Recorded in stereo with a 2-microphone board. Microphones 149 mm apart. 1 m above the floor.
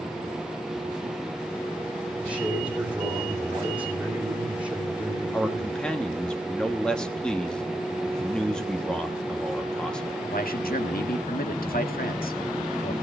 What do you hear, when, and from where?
2.2 s a man speaking: 10° right (ahead or behind), 6.5 m
5.3 s a man speaking: 5° left (ahead or behind), 1.3 m
10.3 s a man speaking: 80° left, 1.7 m